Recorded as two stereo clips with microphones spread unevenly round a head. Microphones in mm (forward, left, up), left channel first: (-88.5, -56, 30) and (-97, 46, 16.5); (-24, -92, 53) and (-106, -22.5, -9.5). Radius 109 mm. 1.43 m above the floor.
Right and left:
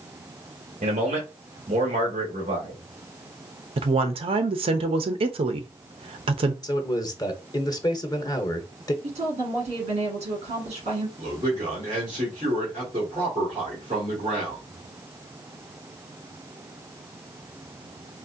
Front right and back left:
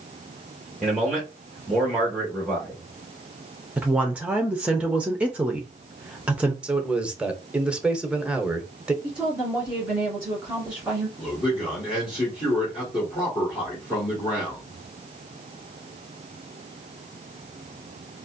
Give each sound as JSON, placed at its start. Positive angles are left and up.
{"t": 0.8, "sound": "a man speaking", "azimuth_deg": 40, "distance_m": 1.3}
{"t": 3.8, "sound": "a woman speaking", "azimuth_deg": 75, "distance_m": 0.6}
{"t": 6.6, "sound": "a man speaking", "azimuth_deg": -140, "distance_m": 1.0}
{"t": 9.0, "sound": "a woman speaking", "azimuth_deg": 65, "distance_m": 1.6}
{"t": 11.2, "sound": "a man speaking", "azimuth_deg": 30, "distance_m": 1.9}